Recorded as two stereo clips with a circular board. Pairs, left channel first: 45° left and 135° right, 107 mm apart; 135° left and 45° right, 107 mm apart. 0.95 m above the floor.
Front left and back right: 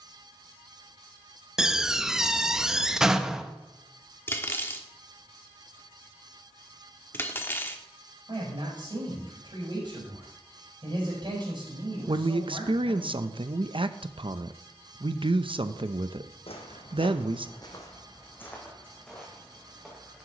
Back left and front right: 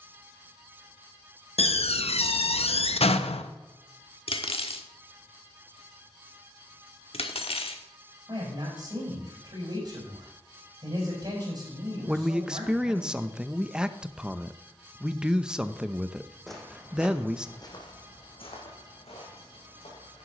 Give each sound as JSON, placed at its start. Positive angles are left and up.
{"t": 1.6, "sound": "a door slam", "azimuth_deg": 140, "distance_m": 0.7}
{"t": 4.3, "sound": "cutlery clinking", "azimuth_deg": 115, "distance_m": 1.2}
{"t": 8.3, "sound": "a man speaking", "azimuth_deg": -95, "distance_m": 5.0}
{"t": 12.1, "sound": "a man speaking", "azimuth_deg": -125, "distance_m": 0.7}
{"t": 16.5, "sound": "footsteps", "azimuth_deg": 45, "distance_m": 2.5}